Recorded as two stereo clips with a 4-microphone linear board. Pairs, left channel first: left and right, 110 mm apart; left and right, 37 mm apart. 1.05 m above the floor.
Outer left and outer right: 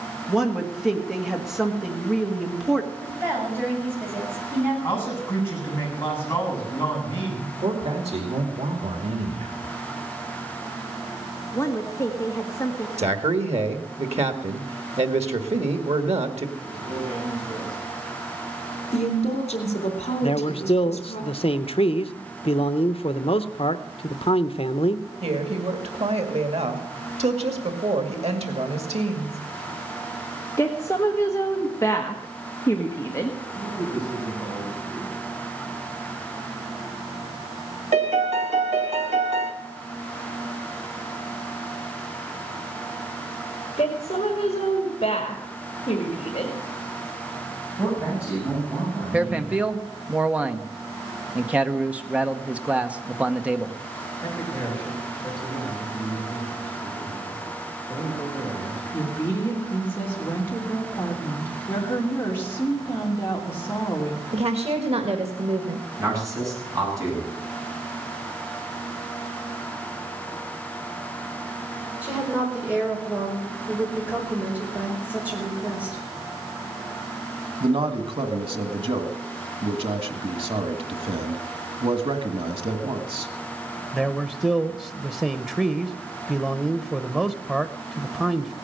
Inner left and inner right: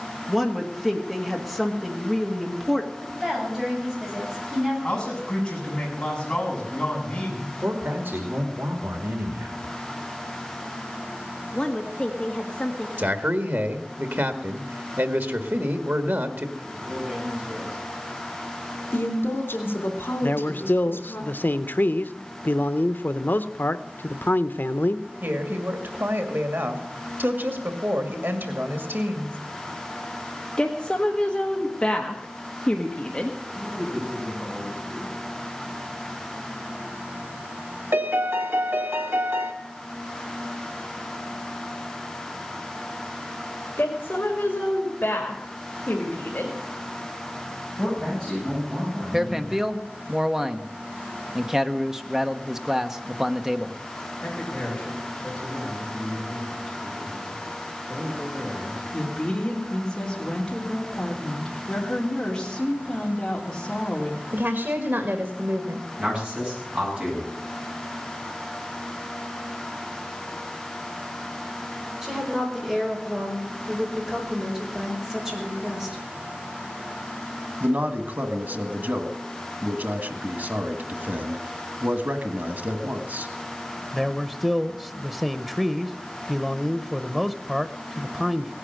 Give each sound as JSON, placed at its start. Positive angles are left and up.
{"t": 0.3, "sound": "a woman speaking", "side_deg": -5, "distance_m": 2.0}
{"t": 3.0, "sound": "a woman speaking", "side_deg": -20, "distance_m": 8.0}
{"t": 4.8, "sound": "a man speaking", "side_deg": 20, "distance_m": 7.5}
{"t": 7.6, "sound": "a man speaking", "side_deg": -75, "distance_m": 3.0}
{"t": 11.5, "sound": "a woman speaking", "side_deg": 25, "distance_m": 1.7}
{"t": 13.0, "sound": "a man speaking", "side_deg": -70, "distance_m": 1.4}
{"t": 16.6, "sound": "a man speaking", "side_deg": -30, "distance_m": 8.5}
{"t": 18.9, "sound": "a woman speaking", "side_deg": 75, "distance_m": 3.5}
{"t": 20.2, "sound": "a man speaking", "side_deg": 60, "distance_m": 0.8}
{"t": 25.2, "sound": "a woman speaking", "side_deg": -70, "distance_m": 2.5}
{"t": 30.6, "sound": "a woman speaking", "side_deg": 25, "distance_m": 1.2}
{"t": 33.5, "sound": "a man speaking", "side_deg": -35, "distance_m": 8.5}
{"t": 37.9, "sound": "a piano", "side_deg": -85, "distance_m": 1.8}
{"t": 43.8, "sound": "a woman speaking", "side_deg": 60, "distance_m": 2.5}
{"t": 47.8, "sound": "a man speaking", "side_deg": -10, "distance_m": 8.0}
{"t": 49.1, "sound": "a man speaking", "side_deg": -10, "distance_m": 1.0}
{"t": 54.1, "sound": "a man speaking", "side_deg": 10, "distance_m": 6.0}
{"t": 58.9, "sound": "a woman speaking", "side_deg": 20, "distance_m": 3.5}
{"t": 64.3, "sound": "a woman speaking", "side_deg": -65, "distance_m": 1.9}
{"t": 66.0, "sound": "a man speaking", "side_deg": -30, "distance_m": 8.5}
{"t": 72.0, "sound": "a woman speaking", "side_deg": -15, "distance_m": 5.5}
{"t": 77.6, "sound": "a man speaking", "side_deg": -55, "distance_m": 1.6}
{"t": 83.9, "sound": "a man speaking", "side_deg": -5, "distance_m": 0.7}